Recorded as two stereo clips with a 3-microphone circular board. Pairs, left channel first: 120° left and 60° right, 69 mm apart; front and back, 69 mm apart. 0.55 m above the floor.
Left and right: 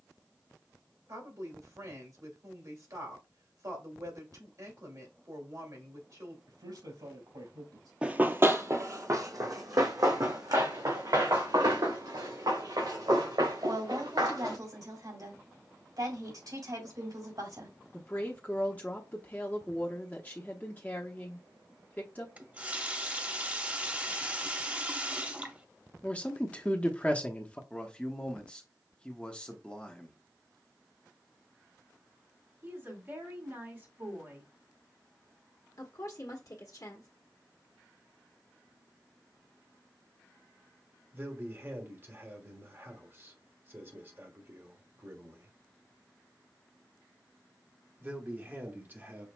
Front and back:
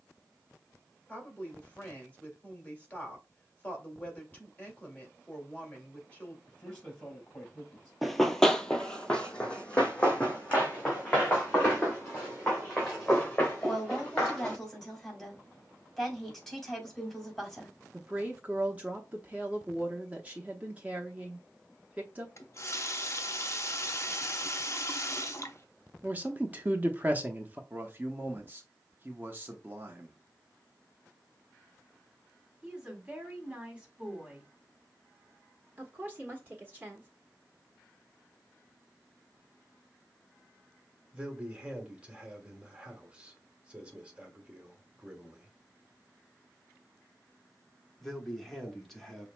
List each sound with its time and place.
1.1 s a woman speaking: 65° right, 1.9 m
6.5 s a man speaking: 65° right, 3.5 m
8.0 s running footsteps: 90° right, 0.5 m; by 14.6 s 70° right, 3.5 m
13.7 s a woman speaking: 80° right, 2.5 m
17.9 s a woman speaking: 145° left, 0.7 m
22.4 s a running tap: straight ahead, 0.7 m
26.0 s a man speaking: 165° left, 0.8 m
27.7 s a man speaking: 175° left, 0.8 m
32.6 s a woman speaking: 105° right, 1.7 m
35.8 s a woman speaking: 125° left, 1.1 m
41.1 s a man speaking: 110° right, 1.3 m
48.0 s a man speaking: 80° right, 1.2 m